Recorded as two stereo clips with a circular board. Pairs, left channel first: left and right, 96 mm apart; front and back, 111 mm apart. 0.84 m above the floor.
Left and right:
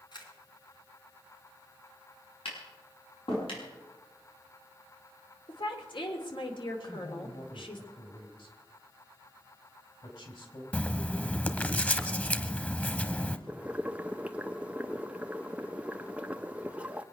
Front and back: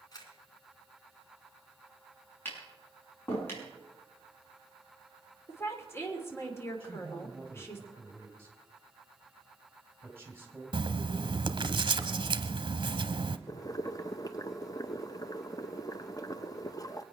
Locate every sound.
0.1 s a camera shutter: 55° left, 3 m
2.5 s tapping: 70° left, 5.5 m
5.5 s a woman speaking: 65° left, 3 m
6.8 s a man speaking: 110° left, 4.5 m
10.7 s writing: 160° left, 0.9 m
13.5 s boiling: 25° right, 0.8 m